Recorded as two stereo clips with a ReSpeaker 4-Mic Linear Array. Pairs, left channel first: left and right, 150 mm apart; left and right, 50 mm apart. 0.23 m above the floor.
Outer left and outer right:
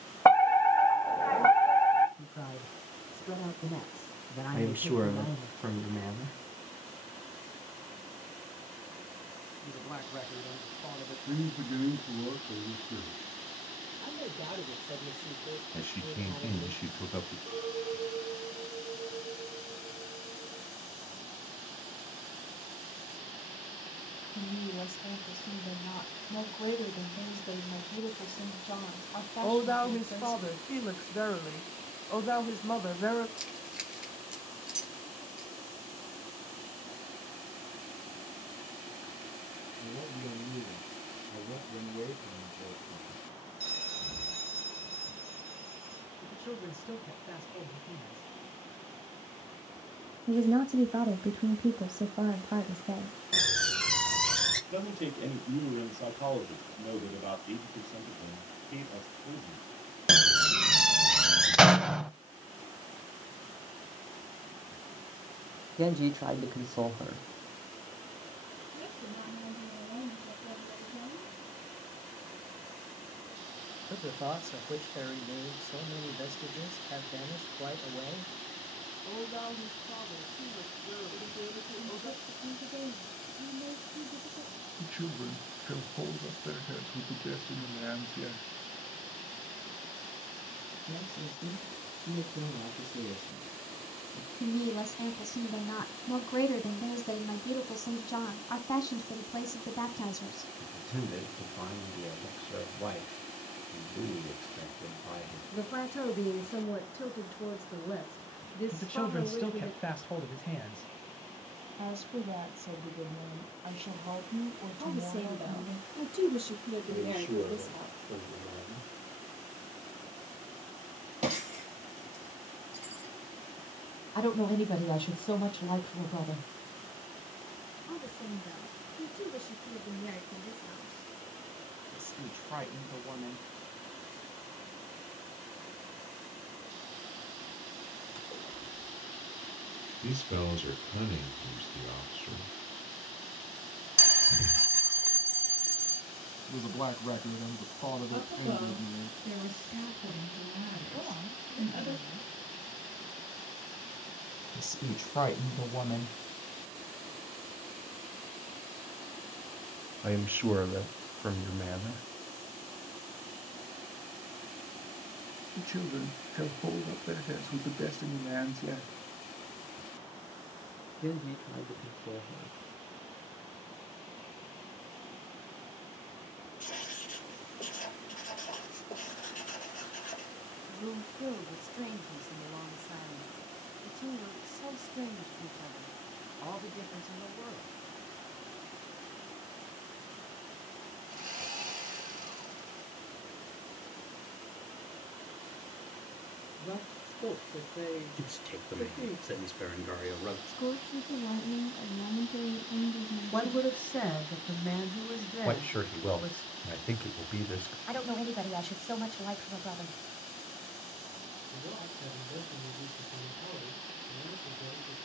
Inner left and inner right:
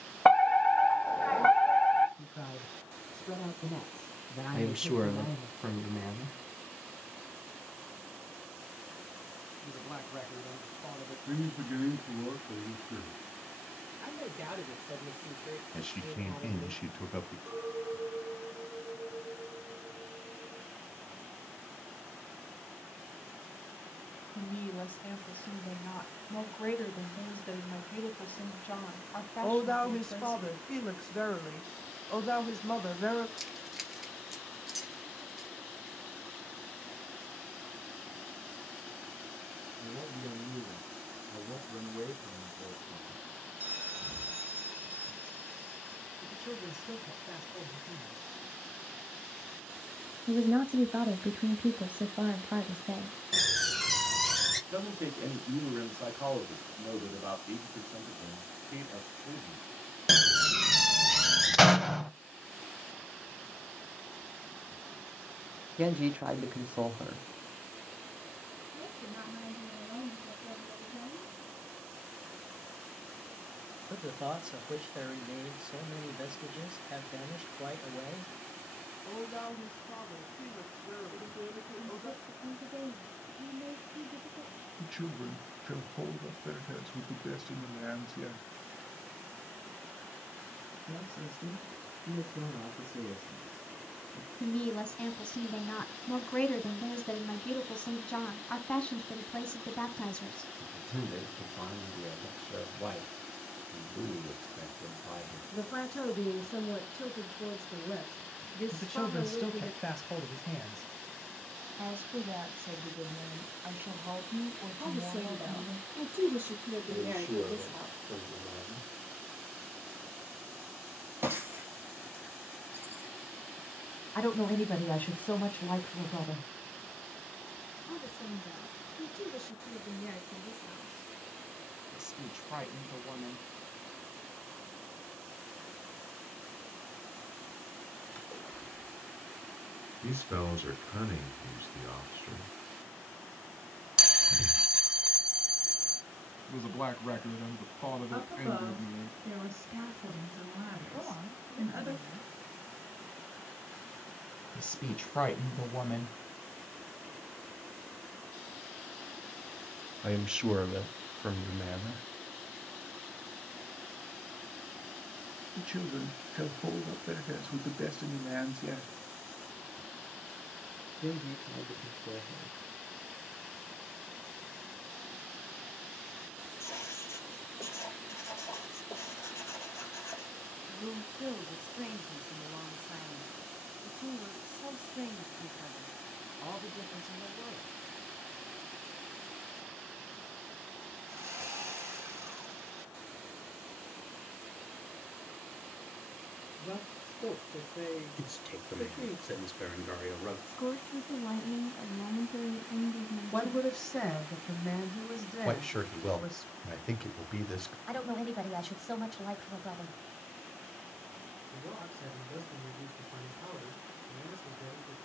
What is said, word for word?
I am sure of it from your manner. He's a black record and thought of it. Things beginning to work for the spirit. I have no doubt of it, said Missus Secret. As she came in, she took up the... To me, less thankful seem they not, no greater than those that in my beautiful Saint John's are fashioned. O thou his father, Felix, verily. O thou his mother, verily. I won't be on you. I won't run away from you, old people. The children still kept fast hold of hands. He was not to be thought of between people so far apart as they. It doesn't take any either in psychology to know that about eighty percent of them hate us children. Genji tried to console her. Could the thoughts of which there remained so many vestiges have vanished quite away? O thou his father, Felix, verily. O thou... The children shall hold up their heads with the best in the lands yet. Next instant, he had thrown off his heroism. To me, less ample seem they not, nor greater than those that in my beautiful Saint John are fashioned for the place of the baptizers. He pretended to find the elixir of life, and Louis expected by him. The plateau being somewhat tilted towards the left, this but the children still kept fast hold of his hands. As for that, said the good man, I shall help you, or tomorrow. All the same, though, I do wish you could have been married in this house. From your manner. I don't know anybody I should so much like for a brother. All the same, though, I do wish you could have been married from this house. This speech frightened the woman. These fellows are cunning, mused the officer. It was a black record, and the thought of it Up angered above, me. There are scaffoldings and ladders. Go on. In other rooms. This speech frightened the woman. I am sure of it from your manner. The children shall hold up their heads with the best in the lands yet. Genji tried to console her. The room filled with strangeness in the long silence. The two were so strange to each other. All the difference in the world. Thus spoke the sage. Just take the man, said Miss Berengaria. Rub scorched with the lightning by the momentary indignation. One would have said that the man who was dead. Quite sure he will. Was... And I think it will be this. I don't know anybody I should so much like for a brother. The rocks having thus been reduced to fine powder, the nurses ready for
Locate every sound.
0.2 s a fire alarm: 20° left (ahead or behind), 2 m
2.2 s a man speaking: 15° left (ahead or behind), 1.8 m
4.5 s a man speaking: 15° right (ahead or behind), 1.5 m
9.6 s a man speaking: 10° left (ahead or behind), 2.5 m
11.3 s a man speaking: 35° right (ahead or behind), 1.8 m
14.0 s a man speaking: 40° right (ahead or behind), 6 m
15.7 s a man speaking: 15° left (ahead or behind), 1.5 m
17.5 s a clink: 55° right (ahead or behind), 2.5 m
24.4 s a woman speaking: 40° left (ahead or behind), 1.8 m
29.4 s a woman speaking: 15° left (ahead or behind), 1.1 m
33.4 s keys jangling: 5° right (ahead or behind), 2.5 m
39.8 s a man speaking: 65° right (ahead or behind), 3 m
43.6 s a bell: 45° right (ahead or behind), 6 m
46.2 s a man speaking: 15° right (ahead or behind), 3.5 m
50.3 s a woman speaking: 30° right (ahead or behind), 1.0 m
53.3 s a door slam: 5° left (ahead or behind), 1.1 m
54.7 s a man speaking: 60° right (ahead or behind), 3.5 m
60.1 s a door slam: 5° right (ahead or behind), 0.9 m
65.8 s a man speaking: 30° right (ahead or behind), 1.1 m
68.7 s a woman speaking: 60° right (ahead or behind), 3.5 m
73.9 s a man speaking: 20° right (ahead or behind), 1.1 m
79.0 s a woman speaking: 25° left (ahead or behind), 3 m
81.1 s a woman speaking: 55° right (ahead or behind), 6 m
84.8 s a man speaking: 5° right (ahead or behind), 1.0 m
90.9 s a man speaking: 55° right (ahead or behind), 2.5 m
94.4 s a woman speaking: 25° left (ahead or behind), 1.7 m
100.6 s a man speaking: 5° right (ahead or behind), 3.5 m
105.5 s a woman speaking: 15° left (ahead or behind), 3.5 m
108.7 s a man speaking: 10° left (ahead or behind), 1.2 m
111.8 s a woman speaking: 45° right (ahead or behind), 1.5 m
114.8 s a woman speaking: 45° right (ahead or behind), 6 m
116.9 s a man speaking: 75° right (ahead or behind), 5 m
121.2 s breaking glass: 55° right (ahead or behind), 3.5 m
124.2 s a woman speaking: 35° left (ahead or behind), 1.6 m
127.9 s a woman speaking: 10° left (ahead or behind), 4 m
131.9 s a woman speaking: 15° right (ahead or behind), 1.3 m
138.2 s a splash: 35° left (ahead or behind), 3.5 m
140.0 s a man speaking: 60° right (ahead or behind), 3.5 m
144.0 s a bell: 15° right (ahead or behind), 0.9 m
146.5 s a man speaking: 35° left (ahead or behind), 2 m
148.1 s a woman speaking: 70° right (ahead or behind), 3.5 m
150.9 s a woman speaking: 40° right (ahead or behind), 6 m
154.6 s a woman speaking: 30° left (ahead or behind), 1.8 m
160.0 s a man speaking: 15° right (ahead or behind), 0.9 m
165.6 s a man speaking: 25° right (ahead or behind), 1.6 m
171.0 s a man speaking: 10° left (ahead or behind), 2.5 m
176.6 s writing: 70° left (ahead or behind), 1.7 m
180.7 s a woman speaking: 30° right (ahead or behind), 1.2 m
186.4 s a man speaking: 5° right (ahead or behind), 1.9 m
191.1 s sawing: 75° right (ahead or behind), 5 m
196.6 s a woman speaking: 20° left (ahead or behind), 4 m
198.2 s a man speaking: 5° right (ahead or behind), 4.5 m
200.5 s a woman speaking: 50° left (ahead or behind), 1.6 m
203.3 s a woman speaking: 10° left (ahead or behind), 2.5 m
205.4 s a man speaking: 10° left (ahead or behind), 1.5 m
207.9 s a woman speaking: centre (ahead or behind), 1.4 m
211.5 s a man speaking: 65° right (ahead or behind), 3.5 m